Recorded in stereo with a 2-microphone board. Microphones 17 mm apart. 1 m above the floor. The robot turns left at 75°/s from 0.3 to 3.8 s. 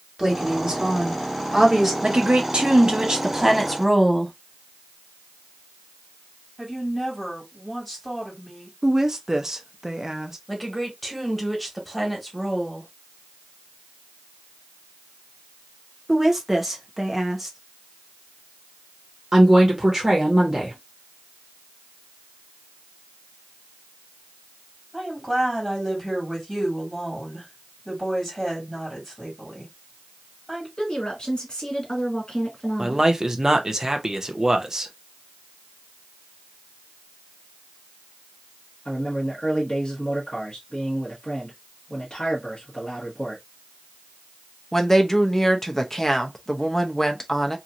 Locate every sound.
0.2 s a woman speaking: 50° right, 1.6 m; by 1.9 s 170° right, 1.6 m
2.0 s a woman speaking: 50° right, 1.0 m; by 4.3 s 175° left, 1.0 m
6.6 s a woman speaking: 5° left (ahead or behind), 2.0 m
8.8 s a woman speaking: 30° right (ahead or behind), 0.5 m
10.5 s a woman speaking: 5° right (ahead or behind), 1.1 m
16.1 s a woman speaking: 10° right (ahead or behind), 0.9 m
19.3 s a woman speaking: 35° right (ahead or behind), 1.3 m
24.9 s a woman speaking: 5° left (ahead or behind), 2.0 m
30.8 s a woman speaking: 65° left (ahead or behind), 1.7 m
32.8 s a man speaking: 30° right (ahead or behind), 0.6 m
38.9 s a man speaking: 40° left (ahead or behind), 1.0 m
44.7 s a woman speaking: 25° left (ahead or behind), 0.7 m